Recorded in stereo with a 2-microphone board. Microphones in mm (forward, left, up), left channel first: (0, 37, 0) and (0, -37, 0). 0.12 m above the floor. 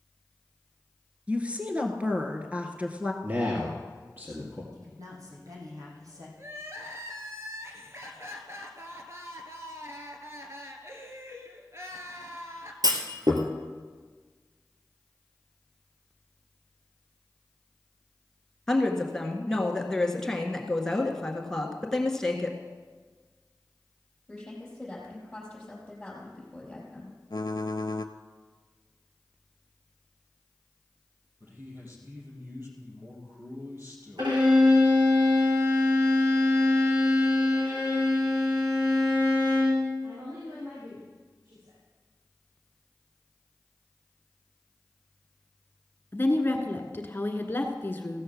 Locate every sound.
1.3 s a woman speaking: 20° right (ahead or behind), 1.6 m
3.2 s a man speaking: 30° right (ahead or behind), 2 m
4.7 s a woman speaking: 50° right (ahead or behind), 5 m
6.4 s crying: 40° right (ahead or behind), 1.5 m
12.8 s a clunk: 60° right (ahead or behind), 1.8 m
18.7 s a woman speaking: 5° left (ahead or behind), 1.6 m
24.3 s a woman speaking: 5° left (ahead or behind), 4 m
27.3 s typing on a keyboard: 65° left (ahead or behind), 0.6 m
31.4 s a man speaking: 30° right (ahead or behind), 4 m
34.2 s a violin: 80° right, 3.5 m
40.0 s a woman speaking: 65° right (ahead or behind), 5 m
46.1 s a woman speaking: 30° left (ahead or behind), 1.4 m